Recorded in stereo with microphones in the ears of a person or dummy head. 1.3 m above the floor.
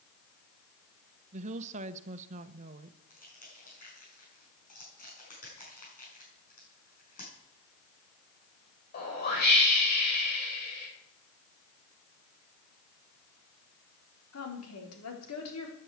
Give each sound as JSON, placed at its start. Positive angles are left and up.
{"t": 1.3, "sound": "a woman speaking", "side_deg": -35, "distance_m": 1.0}
{"t": 3.1, "sound": "crushing", "side_deg": 40, "distance_m": 6.0}
{"t": 8.9, "sound": "a whoosh", "side_deg": 45, "distance_m": 4.5}
{"t": 14.3, "sound": "a woman speaking", "side_deg": 85, "distance_m": 4.0}